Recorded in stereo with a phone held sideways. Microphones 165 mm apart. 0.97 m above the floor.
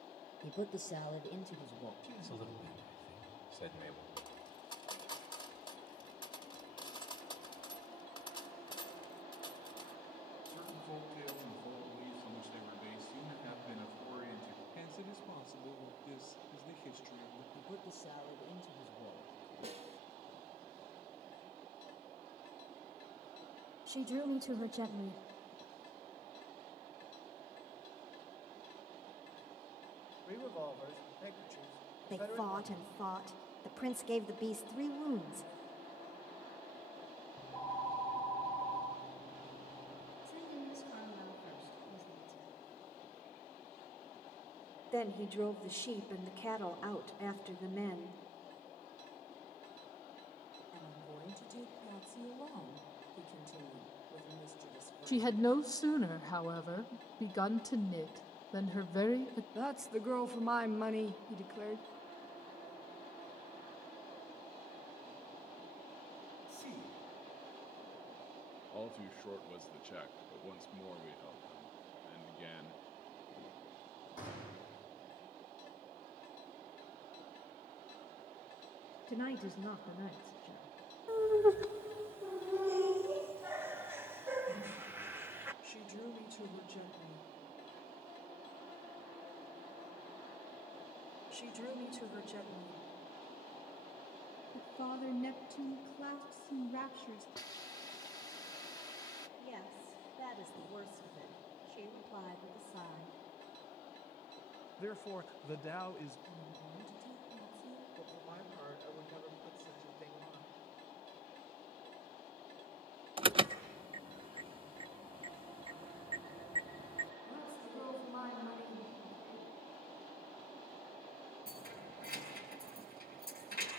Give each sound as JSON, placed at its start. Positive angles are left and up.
{"t": 0.4, "sound": "a man speaking", "side_deg": 50, "distance_m": 1.0}
{"t": 2.0, "sound": "a man speaking", "side_deg": 35, "distance_m": 3.5}
{"t": 4.2, "sound": "a dropped coin", "side_deg": 30, "distance_m": 1.7}
{"t": 10.5, "sound": "a man speaking", "side_deg": 60, "distance_m": 5.0}
{"t": 14.8, "sound": "a man speaking", "side_deg": 55, "distance_m": 1.4}
{"t": 17.5, "sound": "a man speaking", "side_deg": 35, "distance_m": 1.5}
{"t": 19.6, "sound": "a snare drum", "side_deg": -40, "distance_m": 0.8}
{"t": 23.9, "sound": "a woman speaking", "side_deg": -20, "distance_m": 1.0}
{"t": 30.3, "sound": "a man speaking", "side_deg": 15, "distance_m": 1.9}
{"t": 32.1, "sound": "a woman speaking", "side_deg": 0, "distance_m": 1.4}
{"t": 37.4, "sound": "a phone ringing", "side_deg": 20, "distance_m": 7.0}
{"t": 40.2, "sound": "a woman speaking", "side_deg": 80, "distance_m": 7.0}
{"t": 44.9, "sound": "a woman speaking", "side_deg": 15, "distance_m": 1.4}
{"t": 50.7, "sound": "a woman speaking", "side_deg": 15, "distance_m": 1.4}
{"t": 55.1, "sound": "a woman speaking", "side_deg": 20, "distance_m": 0.7}
{"t": 59.5, "sound": "a woman speaking", "side_deg": 0, "distance_m": 0.9}
{"t": 66.5, "sound": "a man speaking", "side_deg": 85, "distance_m": 7.5}
{"t": 68.7, "sound": "a man speaking", "side_deg": 5, "distance_m": 0.7}
{"t": 74.2, "sound": "a gunshot", "side_deg": 50, "distance_m": 9.5}
{"t": 79.1, "sound": "a woman speaking", "side_deg": 60, "distance_m": 1.1}
{"t": 81.1, "sound": "laughter", "side_deg": -15, "distance_m": 1.0}
{"t": 85.6, "sound": "a woman speaking", "side_deg": 60, "distance_m": 2.0}
{"t": 91.3, "sound": "a woman speaking", "side_deg": 0, "distance_m": 2.5}
{"t": 94.5, "sound": "a woman speaking", "side_deg": 60, "distance_m": 1.2}
{"t": 97.3, "sound": "a hiss", "side_deg": 25, "distance_m": 0.9}
{"t": 99.4, "sound": "a woman speaking", "side_deg": 35, "distance_m": 2.5}
{"t": 104.8, "sound": "a man speaking", "side_deg": 15, "distance_m": 0.5}
{"t": 106.3, "sound": "a woman speaking", "side_deg": 80, "distance_m": 5.5}
{"t": 108.0, "sound": "a woman speaking", "side_deg": 25, "distance_m": 3.5}
{"t": 113.2, "sound": "an alarm", "side_deg": -30, "distance_m": 0.5}
{"t": 117.3, "sound": "a woman speaking", "side_deg": 50, "distance_m": 7.0}
{"t": 121.5, "sound": "keys jangling", "side_deg": 70, "distance_m": 6.0}